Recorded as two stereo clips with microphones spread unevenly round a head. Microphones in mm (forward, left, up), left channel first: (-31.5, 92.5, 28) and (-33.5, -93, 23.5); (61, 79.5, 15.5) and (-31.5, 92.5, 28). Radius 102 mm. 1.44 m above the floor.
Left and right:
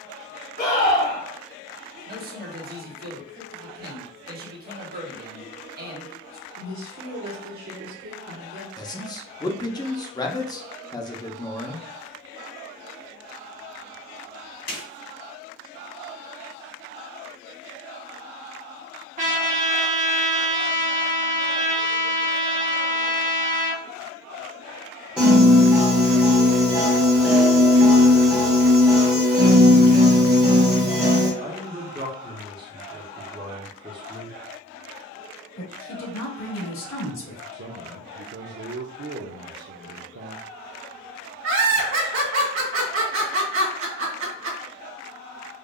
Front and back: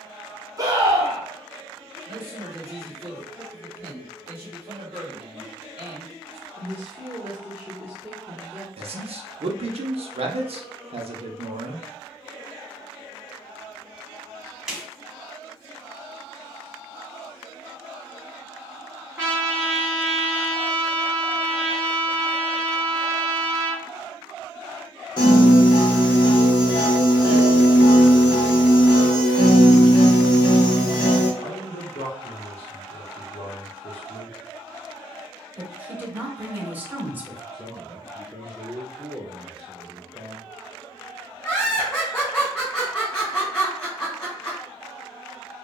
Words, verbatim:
No sooner did Zizi feel the prick of the pin than she became a bird again, and... Miss Field was that she was taking peasants, wood pigeons, rabbits, hazarded Nora.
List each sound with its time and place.
0.6 s a scream: 120° left, 1.6 m
2.1 s a man speaking: 130° right, 1.2 m
6.6 s a woman speaking: 110° right, 1.1 m
8.8 s a man speaking: 160° left, 0.8 m
14.7 s a snare drum: 100° left, 1.8 m
19.2 s a trumpet: 125° right, 1.0 m
25.2 s a piano: 5° right, 1.2 m
31.4 s a man speaking: 20° right, 0.9 m
35.6 s a woman speaking: 100° left, 1.9 m
37.5 s a man speaking: 105° right, 0.6 m
41.4 s laughter: 80° right, 1.1 m